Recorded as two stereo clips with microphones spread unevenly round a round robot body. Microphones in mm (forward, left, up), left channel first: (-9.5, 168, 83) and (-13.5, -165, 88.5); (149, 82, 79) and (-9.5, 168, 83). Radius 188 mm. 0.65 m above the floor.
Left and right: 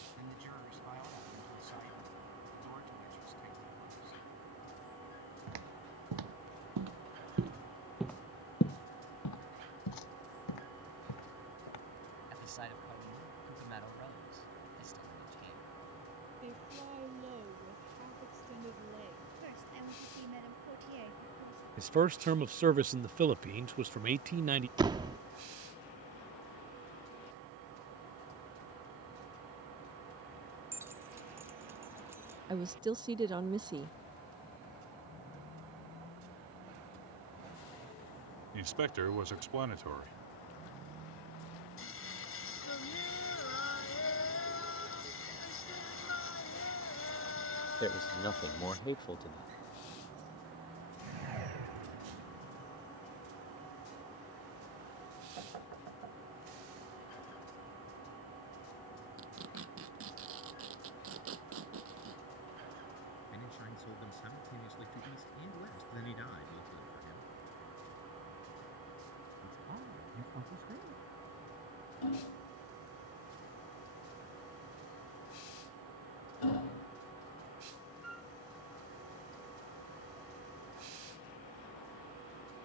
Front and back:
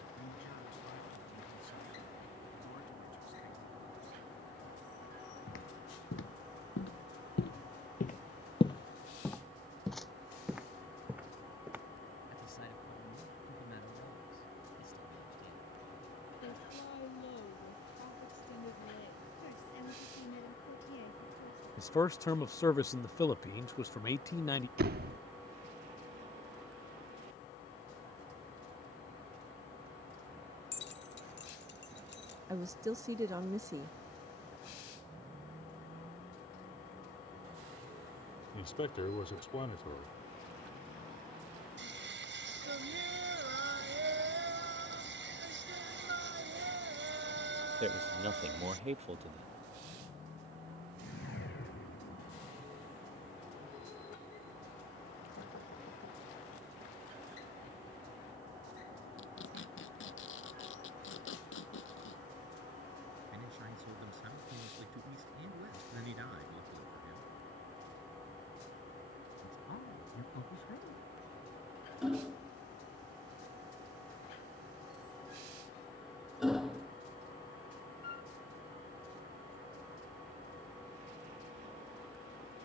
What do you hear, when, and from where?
0.2 s a man speaking: 60° right
5.5 s footsteps: 75° right; by 11.8 s 75° left
12.3 s a man speaking: 80° right
16.4 s a woman speaking: 20° right
19.4 s a woman speaking: 65° right
21.8 s a man speaking: 65° right
24.8 s a door slam: 170° right
30.7 s keys jangling: 5° right
32.5 s a woman speaking: 155° right
38.5 s a man speaking: 95° right
41.8 s singing: 140° left
47.8 s a man speaking: 155° left
51.0 s a whoosh: 75° right
55.4 s knocking: 80° right
59.2 s tearing paper: 40° right
63.3 s a man speaking: 145° left
69.4 s a man speaking: 25° right
72.0 s hammering: 65° left
78.0 s a flute: straight ahead